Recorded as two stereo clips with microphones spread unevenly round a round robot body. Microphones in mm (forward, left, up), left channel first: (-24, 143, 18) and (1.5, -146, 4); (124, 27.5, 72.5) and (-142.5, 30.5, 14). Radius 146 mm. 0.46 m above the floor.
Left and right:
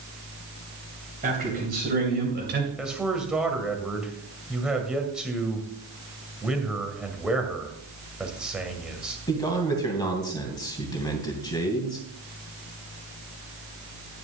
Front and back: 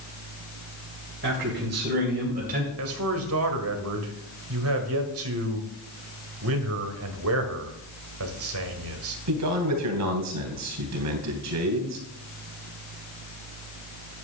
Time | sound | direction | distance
1.2 | a man speaking | 145° right | 3 m
2.8 | a man speaking | 170° right | 1.9 m
9.3 | a man speaking | 170° left | 2.5 m